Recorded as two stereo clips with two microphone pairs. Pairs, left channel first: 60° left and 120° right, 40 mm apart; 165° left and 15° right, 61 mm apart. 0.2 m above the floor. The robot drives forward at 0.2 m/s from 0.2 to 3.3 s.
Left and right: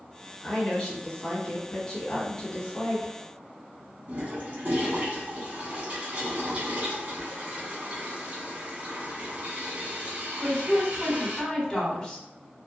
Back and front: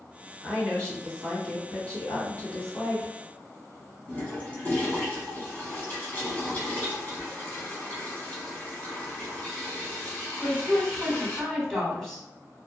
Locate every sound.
0.4 s a woman speaking: 105° left, 1.6 m; by 3.1 s 140° left, 1.8 m
4.1 s a toilet flushing: 145° right, 1.0 m
10.4 s a woman speaking: 100° left, 1.1 m